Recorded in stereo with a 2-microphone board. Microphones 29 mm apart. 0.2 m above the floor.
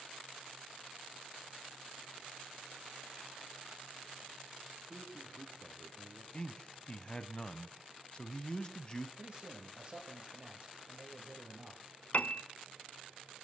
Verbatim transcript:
He had none, so he used the juice. Pretty soon, our supplements commenced, and they were bitter enough.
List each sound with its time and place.
4.9 s a man speaking: 35° right (ahead or behind), 5 m
6.3 s a man speaking: 25° left (ahead or behind), 1.3 m
9.2 s a man speaking: 35° right (ahead or behind), 5 m
12.1 s a piano: 50° left (ahead or behind), 0.8 m